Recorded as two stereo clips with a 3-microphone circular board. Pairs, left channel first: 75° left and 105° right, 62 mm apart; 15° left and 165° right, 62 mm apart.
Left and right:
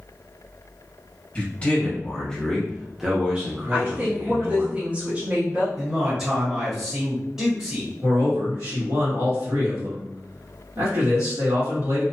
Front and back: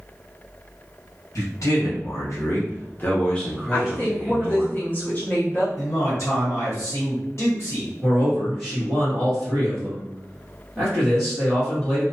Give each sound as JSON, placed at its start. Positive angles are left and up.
{"t": 1.4, "sound": "a man speaking", "azimuth_deg": 15, "distance_m": 1.3}
{"t": 3.7, "sound": "a woman speaking", "azimuth_deg": -40, "distance_m": 0.9}
{"t": 5.8, "sound": "a man speaking", "azimuth_deg": -30, "distance_m": 1.3}
{"t": 8.0, "sound": "a man speaking", "azimuth_deg": -80, "distance_m": 1.4}